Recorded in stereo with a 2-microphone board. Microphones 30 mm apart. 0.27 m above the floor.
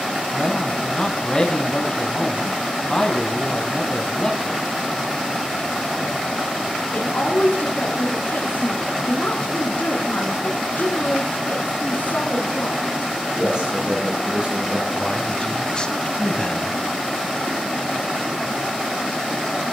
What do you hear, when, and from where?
0.3 s a man speaking: 25° left (ahead or behind), 2 m
6.9 s a woman speaking: 70° left (ahead or behind), 3.5 m
13.3 s a man speaking: 30° right (ahead or behind), 7 m
14.9 s a man speaking: 30° left (ahead or behind), 2 m